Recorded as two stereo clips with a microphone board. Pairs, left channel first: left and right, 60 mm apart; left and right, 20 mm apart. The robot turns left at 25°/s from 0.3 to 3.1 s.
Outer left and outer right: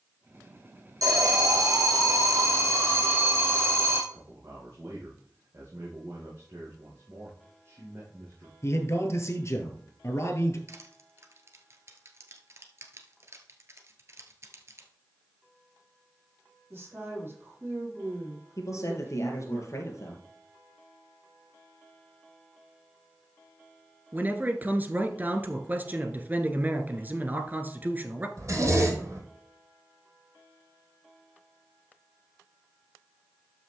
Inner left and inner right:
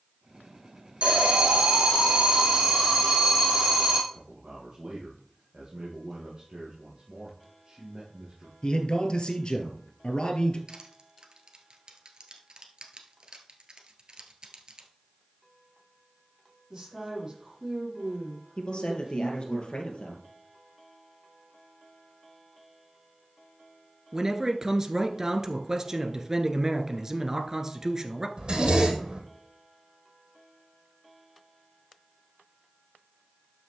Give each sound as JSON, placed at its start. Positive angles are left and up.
{"t": 1.0, "sound": "an alarm", "azimuth_deg": -90, "distance_m": 5.5}
{"t": 4.1, "sound": "a man speaking", "side_deg": -45, "distance_m": 4.0}
{"t": 8.6, "sound": "a man speaking", "side_deg": 50, "distance_m": 1.8}
{"t": 10.7, "sound": "crushing", "side_deg": -50, "distance_m": 1.7}
{"t": 16.7, "sound": "a woman speaking", "side_deg": -35, "distance_m": 5.0}
{"t": 18.6, "sound": "a man speaking", "side_deg": 55, "distance_m": 2.5}
{"t": 24.1, "sound": "a man speaking", "side_deg": -30, "distance_m": 1.3}
{"t": 28.4, "sound": "a zipper", "side_deg": -55, "distance_m": 3.0}